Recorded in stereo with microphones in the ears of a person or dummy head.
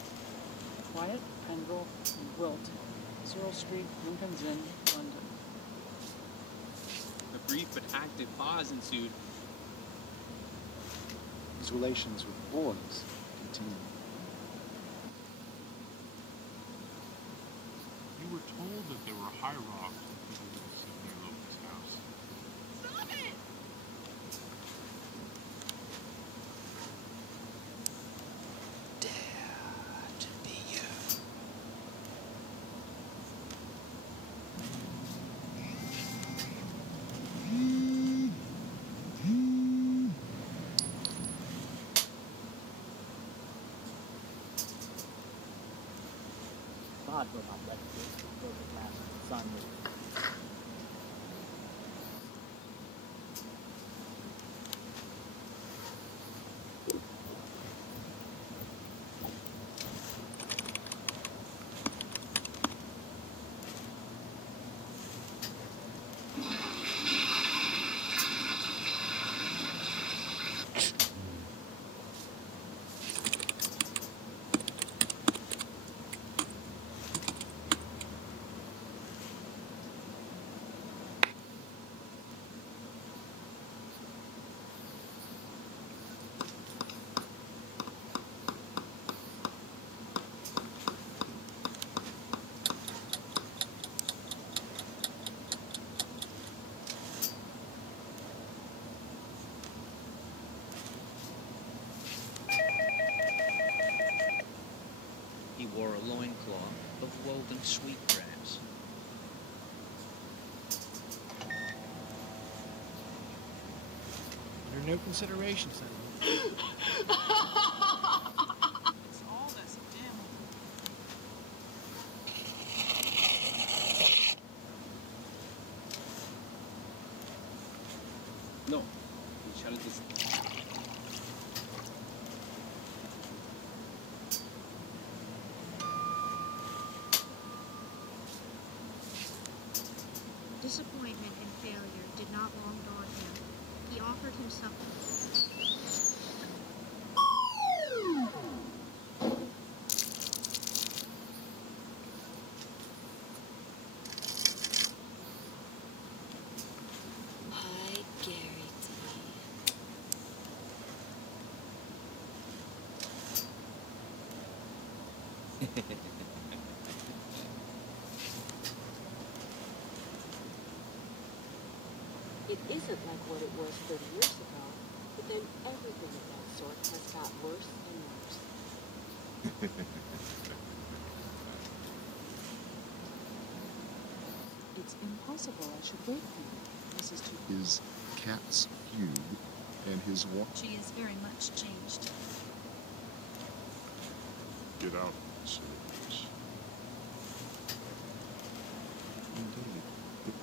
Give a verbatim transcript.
Wyatt Pengrel Wilt, Cyril Street, Lincoln's Inn, London. A brief but active pause ensued. His relations with the boys continued. You were told that there were high rocks in the woods near Loki's house. Stop it! Dare to be you. God will not let this go to pass the sun. He wore a loincloth of woven sweetgrass. Under no consideration, Senator. It's all this damn. No, we shall just. Disappointment and failure did not long daunt him. He offered himself. Hi, Garrity. It isn't like what it was thirty years ago, but then everything of that sort has got worse and worse. It's impossible I should wait for you, Missus Tucker. His cat's fugue and his what? She is very much changed. Get out of this. Indeed.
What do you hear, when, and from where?
0.9 s a woman speaking: 35° left (ahead or behind)
7.3 s a man speaking: 80° left
11.6 s a man speaking: 25° left (ahead or behind)
18.2 s a man speaking: 10° right (ahead or behind)
22.7 s a shout: 45° right (ahead or behind)
29.0 s whispering: 80° right
34.5 s a phone buzzing: 40° left (ahead or behind)
40.8 s a clink: 45° right (ahead or behind)
47.1 s a man speaking: 30° right (ahead or behind)
49.9 s dishes clattering: 15° left (ahead or behind)
56.6 s scissors: 65° left (ahead or behind)
60.3 s typing on a keyboard: 10° left (ahead or behind)
66.3 s a toilet flushing: 5° right (ahead or behind)
70.8 s breathing: 45° right (ahead or behind)
73.1 s typing on a keyboard: 20° right (ahead or behind)
81.2 s a clap: 25° right (ahead or behind)
86.4 s tapping: 70° left (ahead or behind)
92.7 s ticking: 30° right (ahead or behind)
102.5 s a doorbell: 45° left (ahead or behind)
105.6 s a man speaking: 45° left (ahead or behind)
111.3 s a microwave: 5° right (ahead or behind)
114.7 s a man speaking: 45° right (ahead or behind)
116.2 s laughter: 25° left (ahead or behind)
119.0 s a woman speaking: 75° left (ahead or behind)
122.3 s tearing paper: 15° right (ahead or behind)
128.7 s a man speaking: 65° left (ahead or behind)
130.1 s a splash: 75° left (ahead or behind)
135.8 s a guitar: 70° right (ahead or behind)
140.6 s a woman speaking: 50° left (ahead or behind)
144.8 s a bird: 65° left (ahead or behind)
147.2 s crushing: 20° left (ahead or behind)
149.9 s crumpling: 70° left (ahead or behind)
154.1 s crushing: 20° right (ahead or behind)
157.5 s a woman speaking: 35° left (ahead or behind)
159.7 s scissors: 55° left (ahead or behind)
165.6 s laughter: 35° right (ahead or behind)
172.5 s a woman speaking: 25° left (ahead or behind)
179.4 s laughter: 20° right (ahead or behind)
184.8 s a woman speaking: 20° left (ahead or behind)
187.5 s a man speaking: 65° right (ahead or behind)
190.6 s a woman speaking: 75° left (ahead or behind)
194.8 s a man speaking: 70° right (ahead or behind)
199.3 s a man speaking: 45° right (ahead or behind)